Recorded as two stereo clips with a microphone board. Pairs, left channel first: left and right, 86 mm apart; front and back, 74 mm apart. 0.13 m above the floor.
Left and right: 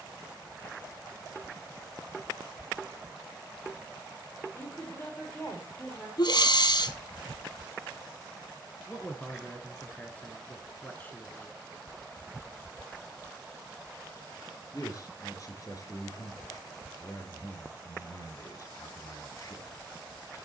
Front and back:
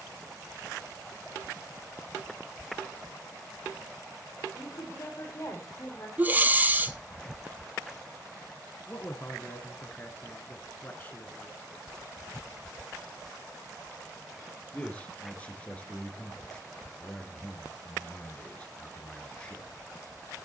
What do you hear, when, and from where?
4.5 s a woman speaking: 30° left, 3.5 m
6.2 s breathing: 115° left, 0.6 m
8.9 s a man speaking: 40° left, 1.3 m
14.7 s a man speaking: 65° left, 2.5 m